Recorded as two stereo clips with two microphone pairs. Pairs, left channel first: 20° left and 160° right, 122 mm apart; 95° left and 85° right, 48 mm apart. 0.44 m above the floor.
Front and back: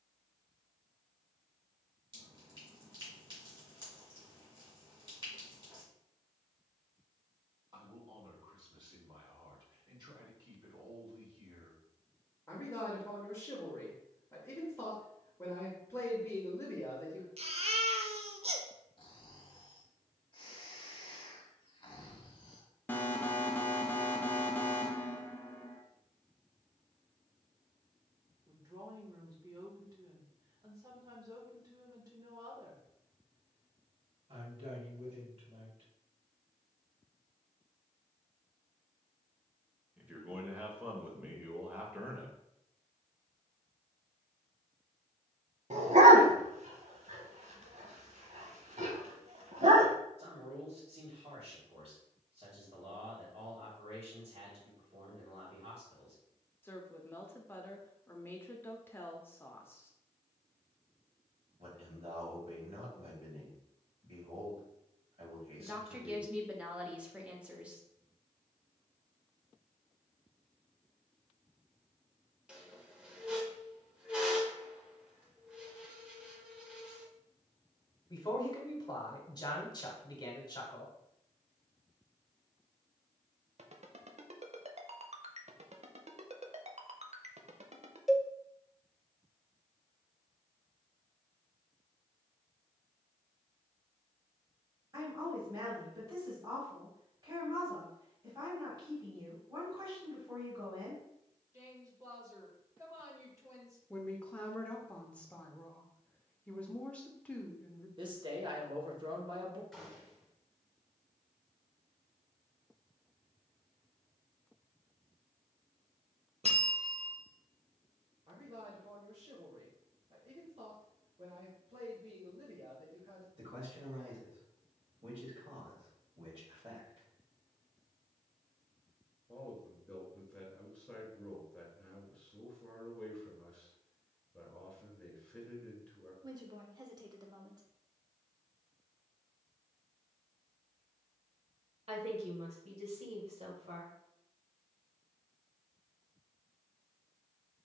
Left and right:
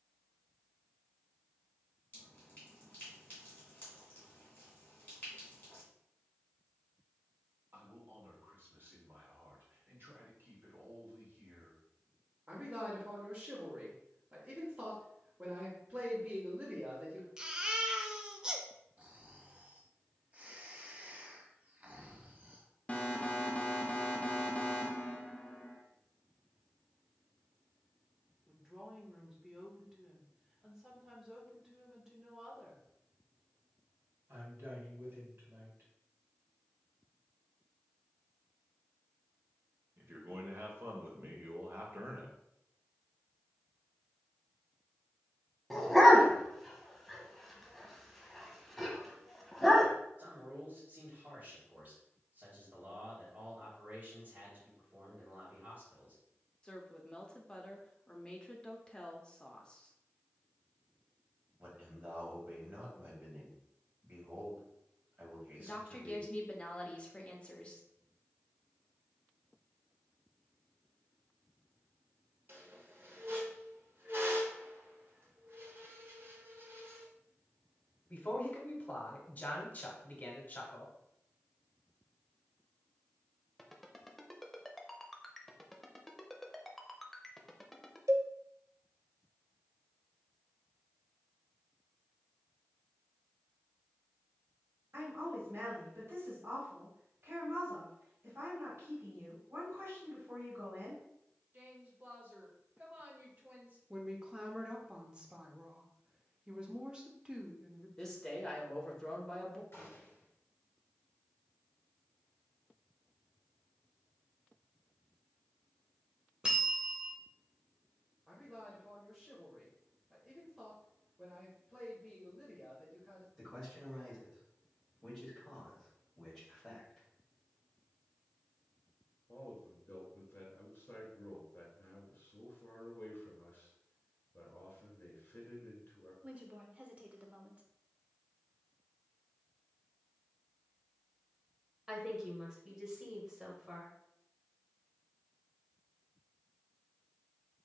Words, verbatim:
I will honor Christmas in my heart and try to keep it all the year. I relied upon your chivalry. I even thought when I played being Olivia that you. Would drawing rooms be open to him, and sometimes open to him and to no other? I'm dining with him tonight. If you're going to have fun with me, you'll have to earn it. Some rules seemed harsh, of course, such as the law that all operations had to be performed in lobby hospitals. Served with melted butter or maitre d'hotel sauce. What an thou obey not my bidding? Behold, I will hasten. The doctor to gives me banalities for answers. Before he could reply, Johnny Chuck began to chuckle. I am always manly, but this is awful. Karamazov, if I am not keeping you, one question before you go in. James Blauser, come on, you twins. When we clambered up on Spyro, he was more subdued and... Re- this day I am overthrown by a bo- I relied upon your chivalry. I even thought when I played being Olivia that you had... The question arises, which is cause, which effect? All of them dealt with that outside world that now was so far away from us, but often they fitted into our... Winterbourne hesitated a moment. I think you must be deceived so far.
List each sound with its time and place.
2.1 s dripping: 150° left, 2.5 m
7.7 s a man speaking: 115° right, 2.5 m
12.5 s a man speaking: 40° right, 1.3 m
17.4 s a baby crying: 155° right, 0.6 m
19.0 s snoring: 30° right, 0.8 m
22.9 s an alarm: 70° left, 0.6 m
28.5 s a woman speaking: 155° right, 1.3 m
34.3 s a man speaking: 125° right, 2.5 m
40.0 s a man speaking: 90° right, 1.2 m
45.7 s a dog barking: 175° right, 0.9 m
50.2 s a man speaking: 135° right, 2.5 m
56.6 s a woman speaking: 50° left, 0.7 m
61.6 s a man speaking: 135° right, 2 m
65.6 s a woman speaking: 130° left, 0.9 m
72.5 s a squeak: 80° right, 1.1 m
78.1 s a man speaking: 55° left, 1.0 m
83.6 s a ringtone: straight behind, 0.5 m
88.1 s a cowbell: 75° right, 0.5 m
94.9 s a woman speaking: 105° right, 2 m
101.5 s a woman speaking: 115° right, 1.6 m
103.9 s a woman speaking: 50° right, 0.9 m
108.0 s a man speaking: 170° left, 1.2 m
109.7 s a gunshot: 110° left, 2.5 m
116.4 s a bell: 155° right, 1.0 m
118.3 s a man speaking: 170° right, 1.3 m
123.3 s a man speaking: 170° left, 2 m
129.3 s a man speaking: 100° left, 1.8 m
136.2 s a woman speaking: 125° right, 0.9 m
141.9 s a woman speaking: 160° right, 1.5 m